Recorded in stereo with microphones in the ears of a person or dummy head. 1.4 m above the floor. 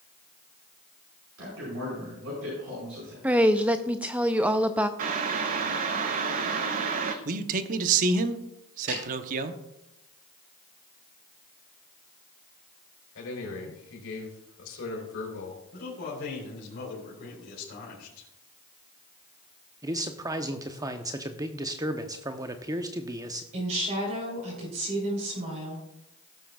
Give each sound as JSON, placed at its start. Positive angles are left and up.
{"t": 1.4, "sound": "a man speaking", "side_deg": -75, "distance_m": 5.0}
{"t": 3.2, "sound": "a woman speaking", "side_deg": -5, "distance_m": 0.6}
{"t": 5.0, "sound": "boiling", "side_deg": -40, "distance_m": 0.8}
{"t": 7.2, "sound": "a man speaking", "side_deg": -45, "distance_m": 0.9}
{"t": 8.9, "sound": "a snare drum", "side_deg": -55, "distance_m": 4.0}
{"t": 13.2, "sound": "a man speaking", "side_deg": 80, "distance_m": 3.5}
{"t": 15.7, "sound": "a man speaking", "side_deg": 55, "distance_m": 4.0}
{"t": 19.8, "sound": "a man speaking", "side_deg": -20, "distance_m": 0.8}
{"t": 23.5, "sound": "a woman speaking", "side_deg": -40, "distance_m": 3.5}